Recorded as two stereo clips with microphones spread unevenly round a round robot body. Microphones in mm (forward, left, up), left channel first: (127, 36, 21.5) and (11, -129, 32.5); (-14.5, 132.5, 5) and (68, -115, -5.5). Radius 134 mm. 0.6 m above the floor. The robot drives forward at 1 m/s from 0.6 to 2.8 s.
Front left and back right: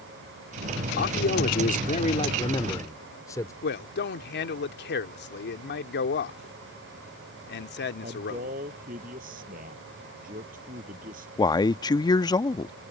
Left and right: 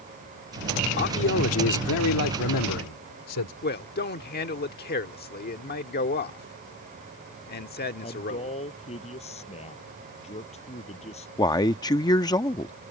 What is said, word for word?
Archaeology is very like remembering, said... Well, don't handle it carelessly, it might go off. And sadness arose. A dull, hideous smell jerked through the dis- Why, two years old?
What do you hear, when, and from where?
1.0 s a man speaking: 70° left; by 3.5 s 130° left
3.6 s a man speaking: 60° left
8.0 s a man speaking: 175° left
11.4 s a man speaking: 55° left